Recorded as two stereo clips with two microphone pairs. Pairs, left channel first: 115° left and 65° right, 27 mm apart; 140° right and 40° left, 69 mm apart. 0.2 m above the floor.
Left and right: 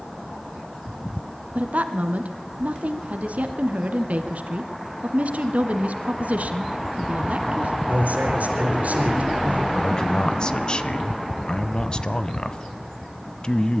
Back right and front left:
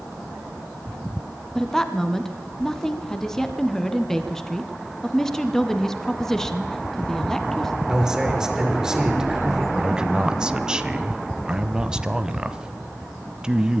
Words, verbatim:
But at that moment nothing had as yet been heard in Baker Street of Mister Daubeney's proposition to the elect. All thanks have received. I cannot, said she. I am not strong enough. Do you,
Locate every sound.
1.6 s a woman speaking: 60° right, 1.8 m
7.9 s a man speaking: 40° right, 3.5 m
9.8 s a man speaking: 115° left, 1.1 m